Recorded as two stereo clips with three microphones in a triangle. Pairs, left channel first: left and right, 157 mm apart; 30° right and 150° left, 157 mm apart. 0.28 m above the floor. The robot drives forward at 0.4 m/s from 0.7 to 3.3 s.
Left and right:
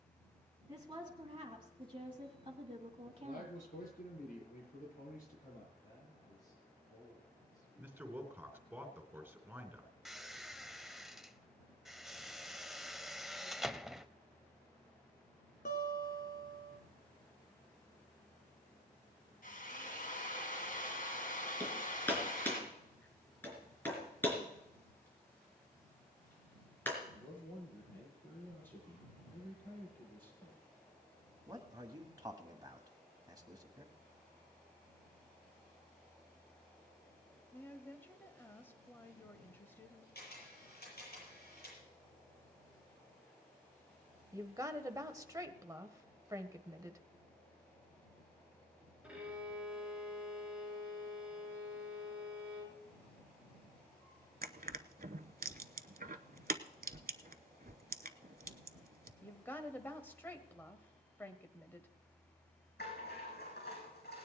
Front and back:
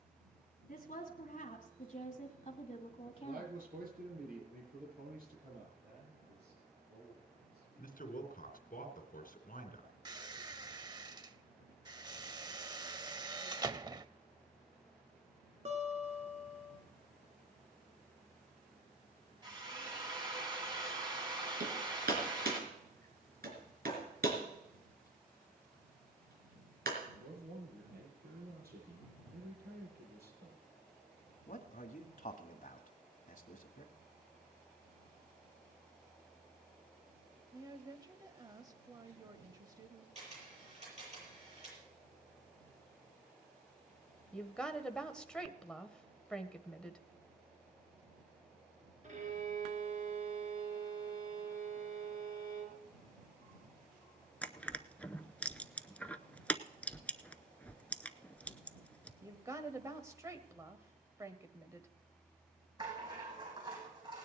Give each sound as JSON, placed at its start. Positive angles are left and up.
{"t": 0.7, "sound": "a woman speaking", "azimuth_deg": -30, "distance_m": 1.9}
{"t": 3.1, "sound": "a man speaking", "azimuth_deg": 125, "distance_m": 7.0}
{"t": 5.8, "sound": "a man speaking", "azimuth_deg": 155, "distance_m": 6.5}
{"t": 7.8, "sound": "a man speaking", "azimuth_deg": -15, "distance_m": 2.5}
{"t": 10.1, "sound": "a squeak", "azimuth_deg": -175, "distance_m": 0.5}
{"t": 15.7, "sound": "a guitar", "azimuth_deg": 105, "distance_m": 2.0}
{"t": 19.4, "sound": "a drill", "azimuth_deg": 90, "distance_m": 3.0}
{"t": 21.6, "sound": "hammering", "azimuth_deg": 165, "distance_m": 4.0}
{"t": 27.1, "sound": "a man speaking", "azimuth_deg": 170, "distance_m": 8.0}
{"t": 31.5, "sound": "a man speaking", "azimuth_deg": -30, "distance_m": 1.4}
{"t": 37.5, "sound": "a woman speaking", "azimuth_deg": 145, "distance_m": 1.1}
{"t": 40.1, "sound": "a camera shutter", "azimuth_deg": 105, "distance_m": 8.0}
{"t": 44.3, "sound": "a woman speaking", "azimuth_deg": -105, "distance_m": 1.1}
{"t": 49.0, "sound": "a violin", "azimuth_deg": -175, "distance_m": 4.5}
{"t": 54.4, "sound": "crushing", "azimuth_deg": -110, "distance_m": 0.6}
{"t": 59.2, "sound": "a woman speaking", "azimuth_deg": 140, "distance_m": 1.2}
{"t": 62.8, "sound": "a rattle", "azimuth_deg": 90, "distance_m": 5.0}